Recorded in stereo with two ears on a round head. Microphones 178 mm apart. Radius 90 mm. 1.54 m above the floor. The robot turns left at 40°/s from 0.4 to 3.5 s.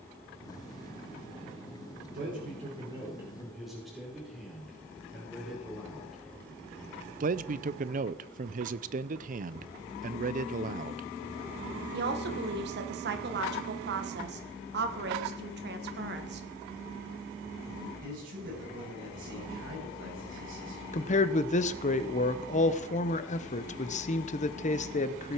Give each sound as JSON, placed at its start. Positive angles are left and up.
{"t": 2.1, "sound": "a man speaking", "azimuth_deg": -125, "distance_m": 5.0}
{"t": 7.2, "sound": "a man speaking", "side_deg": -40, "distance_m": 0.5}
{"t": 11.9, "sound": "a woman speaking", "side_deg": -60, "distance_m": 1.4}
{"t": 18.0, "sound": "a man speaking", "side_deg": -70, "distance_m": 8.5}
{"t": 20.9, "sound": "a man speaking", "side_deg": 40, "distance_m": 0.9}